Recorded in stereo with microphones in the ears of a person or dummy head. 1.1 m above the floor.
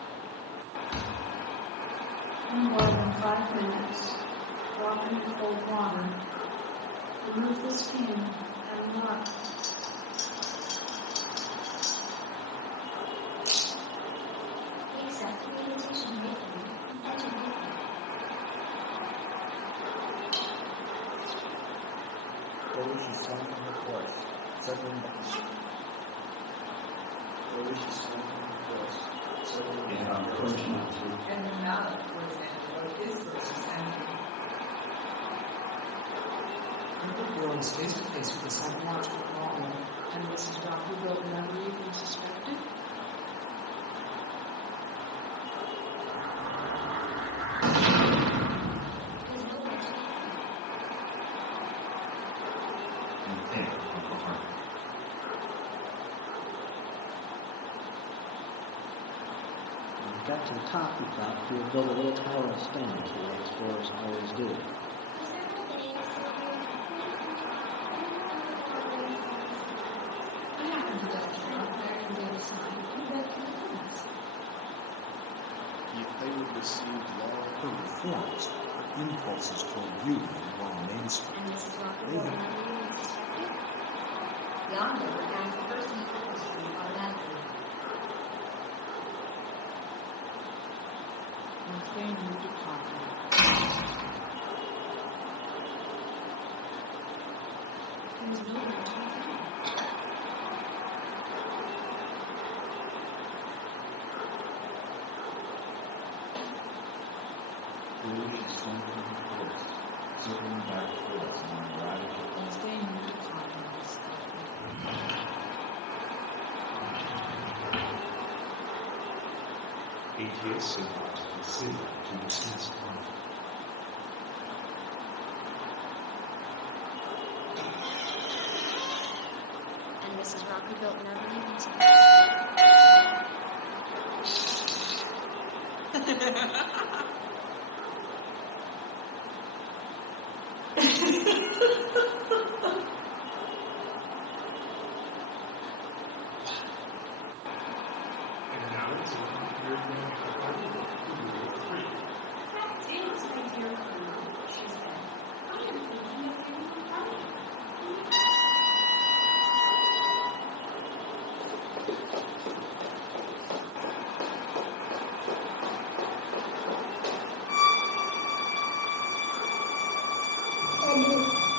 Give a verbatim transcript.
No more than five minutes. Walk in the cold water. Remove the skin and rub. Except the decision making and decision making. Hoje está no repórter. Seven months. Hoje está no repórter. Seven months. And the ballot, for example, of this person's family. Little girl is face to face with a psychological problem, and was the doctor wrote none even suspected? Got to the top, he thought, he would build a little tower of stones the way explorers always do. I happened to let the trail back to the other side. You bet you did. If they would receive law, her reforms, her impulses toward beauty and law mainstream. And Missus Rocker was not even suspected? The onlooker found the person who took us to automatically. Once they moved to talking. There was nowhere to be found. Hoje estão com força, circling back toward us in our radical. Once they moved to talking. A T S advised the city to dismiss conflict. And Missus Rockerbilt never even And now it's we're going out by the way to Rule three. That is, my dear crew, she said. I am thinking of leaving the party.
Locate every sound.
0.9 s a thud: 35° right (ahead or behind), 2.5 m
2.5 s a woman speaking: 75° right (ahead or behind), 2 m
9.2 s cutlery clinking: 50° left (ahead or behind), 0.5 m
13.4 s a crack: 70° right (ahead or behind), 1.4 m
14.9 s a woman speaking: 50° right (ahead or behind), 1.4 m
20.3 s chewing: 85° right, 2 m
22.7 s a man speaking: 10° right (ahead or behind), 0.7 m
25.2 s a child speaking: 40° right (ahead or behind), 0.6 m
27.5 s a man speaking: 75° right (ahead or behind), 3 m
29.9 s a man speaking: 80° right, 3.5 m
31.2 s a woman speaking: 75° right (ahead or behind), 2.0 m
37.0 s a woman speaking: 50° right (ahead or behind), 2.0 m
40.1 s a woman speaking: 60° right (ahead or behind), 1.3 m
46.1 s an explosion: 70° right (ahead or behind), 0.6 m
49.2 s a woman speaking: 45° right (ahead or behind), 3 m
53.2 s a man speaking: 45° right (ahead or behind), 2.5 m
60.0 s a man speaking: 25° left (ahead or behind), 0.6 m
65.1 s a woman speaking: 60° right (ahead or behind), 1.7 m
70.6 s a woman speaking: 80° right, 3.5 m
75.9 s a man speaking: 45° left (ahead or behind), 0.5 m
77.6 s a man speaking: 10° left (ahead or behind), 0.5 m
81.3 s a woman speaking: 40° right (ahead or behind), 0.8 m
84.7 s a woman speaking: 10° right (ahead or behind), 1.8 m
91.7 s a woman speaking: 5° left (ahead or behind), 0.5 m
93.3 s a door slam: 25° right (ahead or behind), 2.5 m
98.2 s a woman speaking: 65° right (ahead or behind), 1.0 m
99.6 s a cough: 30° right (ahead or behind), 0.7 m
106.3 s a snare drum: 10° right (ahead or behind), 3 m
108.0 s a man speaking: 10° right (ahead or behind), 0.9 m
112.3 s a woman speaking: 45° left (ahead or behind), 0.8 m
114.5 s a drawer: 20° right (ahead or behind), 1.2 m
120.2 s a man speaking: 35° right (ahead or behind), 0.8 m
122.3 s a finger snap: 65° right (ahead or behind), 3 m
127.5 s a squeak: 70° right (ahead or behind), 3 m
130.0 s a woman speaking: 60° left (ahead or behind), 0.5 m
131.8 s a fire alarm: 15° right (ahead or behind), 1.4 m
134.2 s a crack: centre (ahead or behind), 2 m
135.9 s laughter: 60° left (ahead or behind), 0.6 m
140.8 s a giggle: 45° right (ahead or behind), 1.1 m
146.4 s whispering: 30° right (ahead or behind), 0.5 m
148.5 s a man speaking: 60° right (ahead or behind), 2.5 m
152.4 s a woman speaking: 70° right (ahead or behind), 1.6 m
158.1 s a trumpet: 10° right (ahead or behind), 1.7 m
161.4 s running footsteps: 35° right (ahead or behind), 1.7 m; by 167.4 s 65° right (ahead or behind), 3.5 m
167.5 s a violin: 10° left (ahead or behind), 1.4 m
170.6 s a child speaking: 55° right (ahead or behind), 2 m